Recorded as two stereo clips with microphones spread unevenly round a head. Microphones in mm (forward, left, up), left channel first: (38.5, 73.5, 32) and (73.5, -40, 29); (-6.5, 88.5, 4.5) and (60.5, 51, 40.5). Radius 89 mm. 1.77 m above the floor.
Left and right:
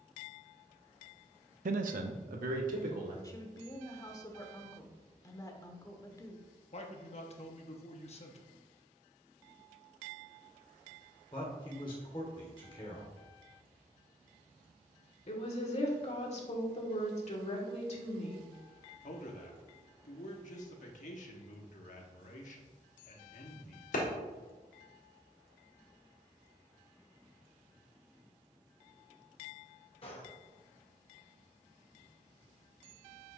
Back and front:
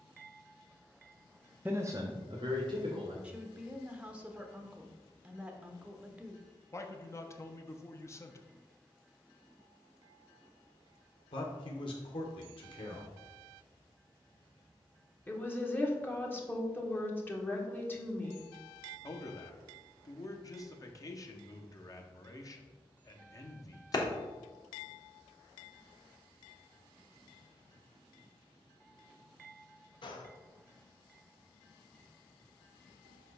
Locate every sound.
1.6 s a man speaking: 90° right, 0.5 m; by 3.1 s 70° right, 1.8 m
3.2 s a woman speaking: 45° left, 1.5 m
6.7 s a man speaking: 85° left, 1.0 m
11.3 s a man speaking: 170° left, 1.4 m
15.3 s a woman speaking: 80° left, 1.9 m
19.0 s a man speaking: 100° left, 1.3 m
23.9 s a clap: 115° left, 1.8 m
30.0 s a gunshot: 125° left, 1.0 m